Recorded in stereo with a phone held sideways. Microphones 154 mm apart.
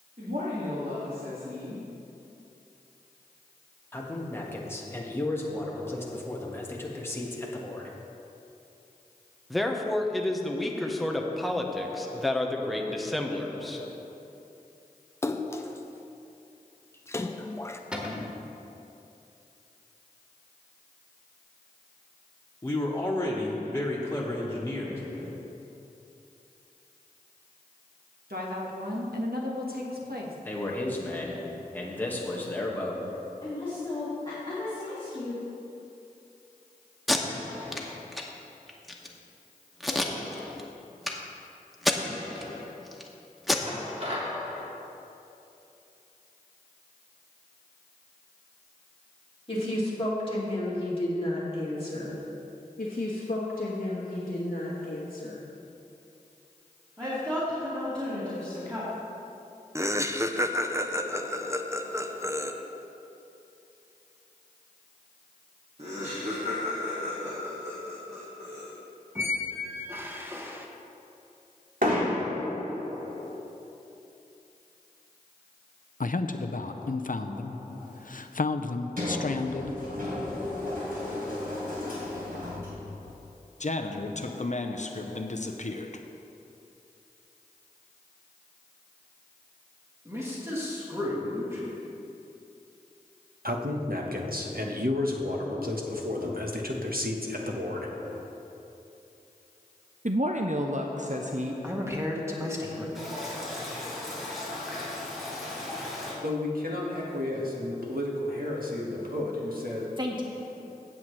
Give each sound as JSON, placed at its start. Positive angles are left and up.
{"t": 0.2, "sound": "a woman speaking", "side_deg": -80, "distance_m": 2.0}
{"t": 3.9, "sound": "a man speaking", "side_deg": 15, "distance_m": 1.4}
{"t": 9.5, "sound": "a man speaking", "side_deg": 0, "distance_m": 0.9}
{"t": 15.2, "sound": "a splash", "side_deg": 15, "distance_m": 0.5}
{"t": 17.9, "sound": "a cupboard door", "side_deg": -5, "distance_m": 1.3}
{"t": 22.6, "sound": "a man speaking", "side_deg": 15, "distance_m": 1.2}
{"t": 28.3, "sound": "a woman speaking", "side_deg": -90, "distance_m": 1.5}
{"t": 30.4, "sound": "a man speaking", "side_deg": 10, "distance_m": 1.6}
{"t": 33.4, "sound": "a woman speaking", "side_deg": 30, "distance_m": 2.0}
{"t": 37.1, "sound": "tape being pulled", "side_deg": 0, "distance_m": 0.9}
{"t": 43.7, "sound": "dishes clattering", "side_deg": -40, "distance_m": 2.0}
{"t": 49.5, "sound": "a woman speaking", "side_deg": 35, "distance_m": 2.5}
{"t": 52.8, "sound": "a woman speaking", "side_deg": 65, "distance_m": 1.3}
{"t": 57.0, "sound": "a woman speaking", "side_deg": -30, "distance_m": 2.5}
{"t": 59.8, "sound": "laughter", "side_deg": -20, "distance_m": 0.6}
{"t": 65.8, "sound": "laughter", "side_deg": -45, "distance_m": 1.4}
{"t": 69.2, "sound": "a squeak", "side_deg": -15, "distance_m": 0.8}
{"t": 71.8, "sound": "hammering", "side_deg": -65, "distance_m": 2.0}
{"t": 76.0, "sound": "a man speaking", "side_deg": 60, "distance_m": 0.5}
{"t": 79.0, "sound": "a sliding door", "side_deg": -70, "distance_m": 3.0}
{"t": 83.6, "sound": "a man speaking", "side_deg": 50, "distance_m": 0.7}
{"t": 90.0, "sound": "a man speaking", "side_deg": -15, "distance_m": 1.7}
{"t": 93.5, "sound": "a man speaking", "side_deg": -75, "distance_m": 1.1}
{"t": 100.0, "sound": "a woman speaking", "side_deg": -55, "distance_m": 0.5}
{"t": 101.6, "sound": "a man speaking", "side_deg": -20, "distance_m": 1.5}
{"t": 103.0, "sound": "dripping", "side_deg": 0, "distance_m": 4.0}
{"t": 106.2, "sound": "a man speaking", "side_deg": -70, "distance_m": 1.7}
{"t": 110.0, "sound": "a woman speaking", "side_deg": -30, "distance_m": 1.6}